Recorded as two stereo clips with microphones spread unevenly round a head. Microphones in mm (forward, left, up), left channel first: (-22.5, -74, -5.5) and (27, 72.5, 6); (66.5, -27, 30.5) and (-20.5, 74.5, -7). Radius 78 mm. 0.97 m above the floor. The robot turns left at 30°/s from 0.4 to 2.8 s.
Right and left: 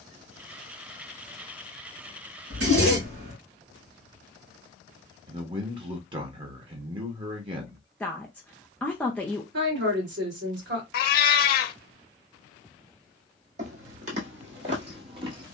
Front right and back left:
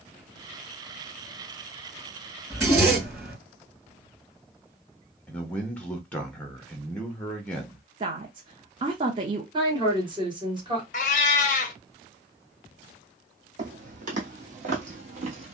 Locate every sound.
2.5 s a zipper: 60° left, 2 m; by 3.4 s 50° left, 2 m
5.3 s a man speaking: 55° left, 0.8 m
8.0 s a woman speaking: 170° left, 0.6 m
9.5 s a woman speaking: 85° left, 2 m
10.9 s a cat meowing: 75° right, 0.6 m
13.6 s footsteps: 100° left, 1.8 m; by 15.5 s 95° left, 1.1 m